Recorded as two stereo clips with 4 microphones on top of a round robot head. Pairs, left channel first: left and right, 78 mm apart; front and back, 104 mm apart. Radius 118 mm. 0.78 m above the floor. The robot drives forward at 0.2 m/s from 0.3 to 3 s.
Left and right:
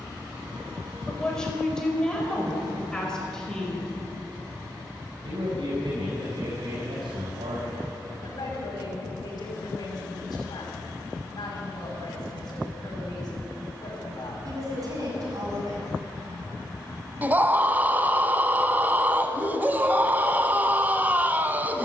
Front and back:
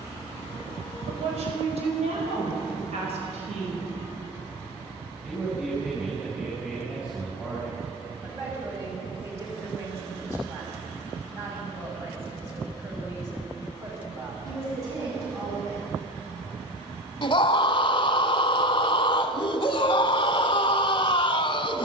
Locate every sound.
1.1 s a woman speaking: 170° left, 4.5 m
5.2 s a man speaking: 105° right, 5.5 m
8.2 s a woman speaking: 115° left, 5.5 m
14.4 s a woman speaking: 125° right, 6.5 m
17.2 s a scream: 35° right, 0.8 m